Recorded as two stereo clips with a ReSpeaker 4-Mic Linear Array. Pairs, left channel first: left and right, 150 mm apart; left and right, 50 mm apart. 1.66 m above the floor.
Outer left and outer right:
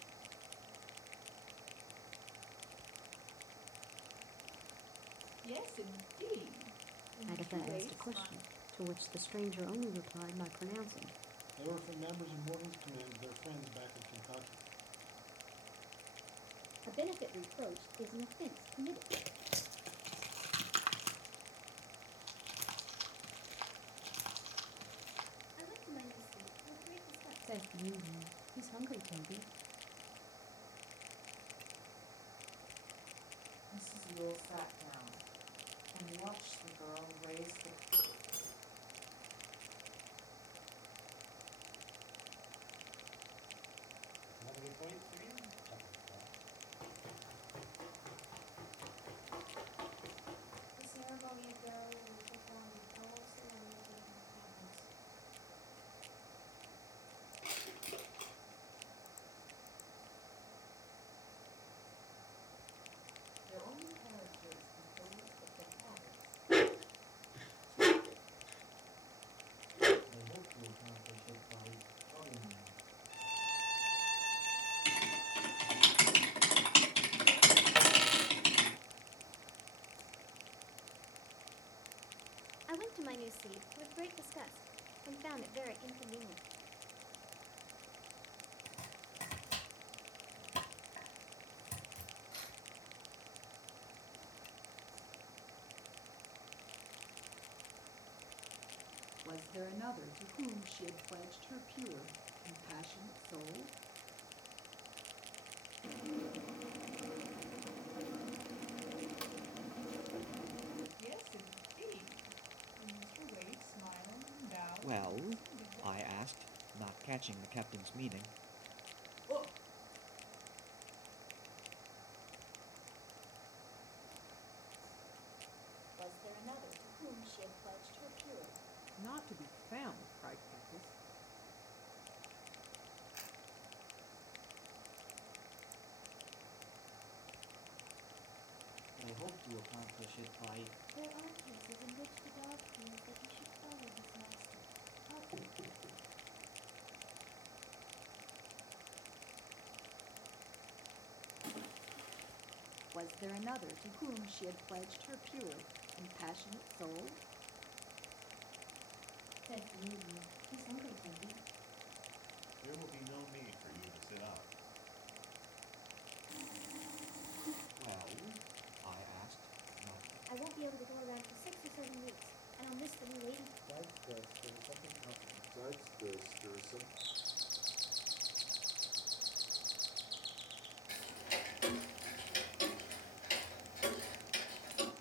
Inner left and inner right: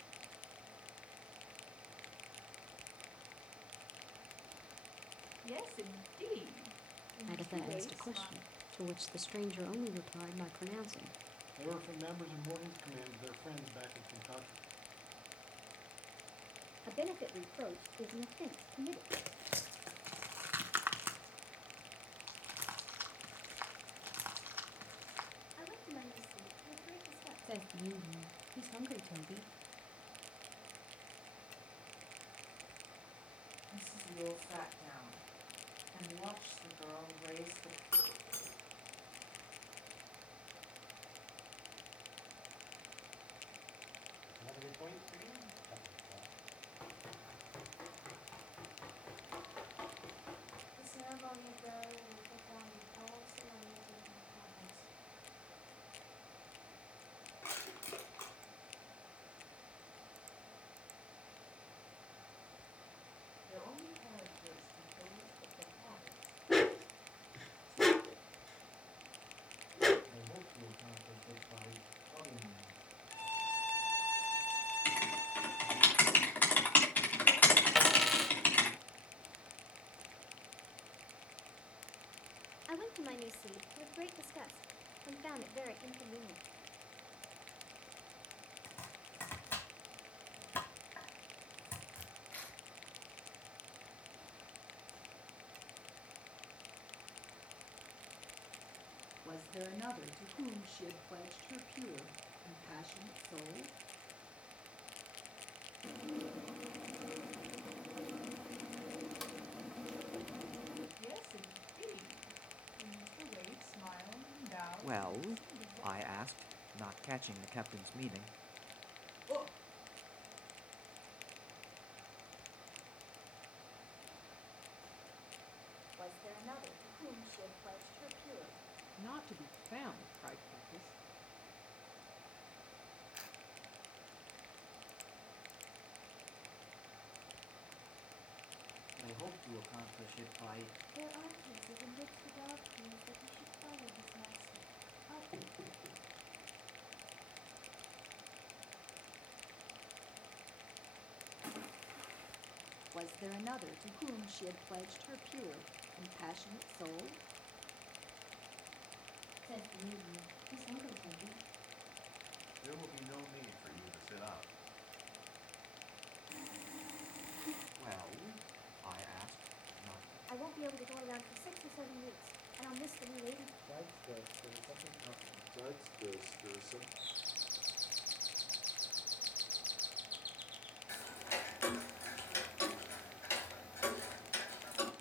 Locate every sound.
5.4 s a woman speaking: 50° right (ahead or behind), 2.5 m; by 8.3 s 15° left (ahead or behind), 4 m
7.3 s a woman speaking: 15° right (ahead or behind), 0.9 m
11.6 s a man speaking: 40° right (ahead or behind), 1.7 m
16.9 s a woman speaking: 40° right (ahead or behind), 0.7 m
19.1 s tearing paper: 45° right (ahead or behind), 1.0 m
25.6 s a woman speaking: 75° left (ahead or behind), 2.5 m
27.4 s a woman speaking: 25° right (ahead or behind), 1.1 m
33.7 s a woman speaking: 30° left (ahead or behind), 9.5 m
37.9 s breaking glass: 70° left (ahead or behind), 4 m
44.3 s a man speaking: 50° left (ahead or behind), 7 m
46.8 s running footsteps: 35° left (ahead or behind), 5 m; by 50.7 s 15° left (ahead or behind), 9 m
50.8 s a woman speaking: 60° left (ahead or behind), 4.5 m
57.4 s crushing: 60° left (ahead or behind), 4 m
63.5 s a woman speaking: 10° left (ahead or behind), 7 m
66.5 s a dog barking: 5° left (ahead or behind), 1.5 m
70.1 s a man speaking: 50° left (ahead or behind), 6.5 m
73.1 s a violin: 65° left (ahead or behind), 3 m
74.8 s writing: 40° left (ahead or behind), 3 m
77.8 s a dropped coin: 5° left (ahead or behind), 1.5 m
82.7 s a woman speaking: centre (ahead or behind), 1.1 m
88.7 s chopping: 55° left (ahead or behind), 2.5 m
92.3 s a camera shutter: 30° left (ahead or behind), 7.5 m
99.2 s a woman speaking: centre (ahead or behind), 3.5 m
105.8 s dishes clattering: 5° left (ahead or behind), 1.3 m
111.0 s a woman speaking: 65° left (ahead or behind), 2 m
114.8 s a man speaking: 55° right (ahead or behind), 0.5 m
119.3 s a shout: 10° left (ahead or behind), 9 m
126.0 s a woman speaking: 45° right (ahead or behind), 2 m
129.0 s a woman speaking: 15° left (ahead or behind), 0.9 m
133.1 s a camera shutter: 20° right (ahead or behind), 1.3 m
139.0 s a man speaking: 45° left (ahead or behind), 2.5 m
140.9 s a woman speaking: 50° left (ahead or behind), 2.5 m
145.3 s knocking: 5° right (ahead or behind), 3 m
151.4 s a splash: 35° right (ahead or behind), 1.8 m
152.9 s a woman speaking: 5° right (ahead or behind), 0.9 m
159.4 s a woman speaking: 5° left (ahead or behind), 8 m
162.6 s a man speaking: 75° left (ahead or behind), 2 m
166.3 s sawing: 30° right (ahead or behind), 1.3 m
167.8 s a man speaking: 45° right (ahead or behind), 1.9 m
170.3 s a woman speaking: 55° left (ahead or behind), 1.9 m
173.7 s a man speaking: 35° left (ahead or behind), 1.4 m
175.5 s a man speaking: 5° right (ahead or behind), 4 m
177.0 s a doorbell: 35° right (ahead or behind), 1.3 m
180.9 s ticking: 70° left (ahead or behind), 1.8 m